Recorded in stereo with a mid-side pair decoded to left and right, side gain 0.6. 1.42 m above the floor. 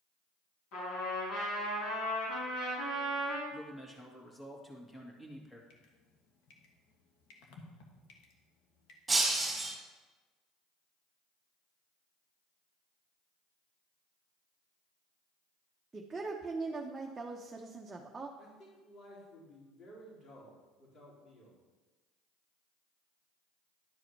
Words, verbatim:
Gilgamesh, however, resolved to encounter any peril. The good opinion of my fellow citizens of all... I think life would be very dull without meal.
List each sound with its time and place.
0.7 s a trumpet: 65° left, 4.5 m
3.5 s a man speaking: 15° left, 2 m
5.7 s dripping: 65° left, 1.4 m
9.1 s breaking glass: 15° right, 2.5 m
15.9 s a woman speaking: 20° right, 0.9 m
18.4 s a man speaking: 55° left, 3.5 m